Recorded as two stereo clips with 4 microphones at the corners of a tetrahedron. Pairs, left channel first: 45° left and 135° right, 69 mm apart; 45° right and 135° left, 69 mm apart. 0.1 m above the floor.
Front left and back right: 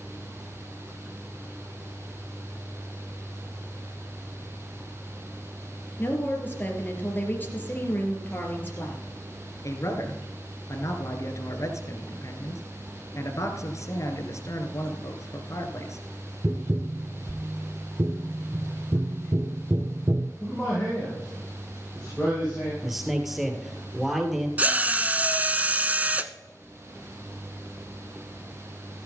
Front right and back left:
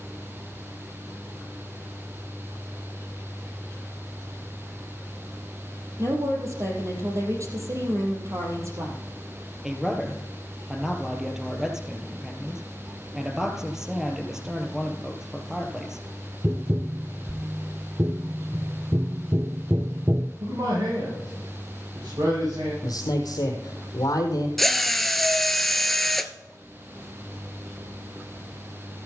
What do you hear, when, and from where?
6.0 s a woman speaking: 105° left, 3 m
9.6 s a man speaking: 55° left, 2 m
16.4 s tapping: 175° right, 0.8 m
20.4 s a man speaking: 130° left, 6 m
22.8 s a man speaking: 50° right, 2.5 m
24.6 s a drill: 130° right, 0.6 m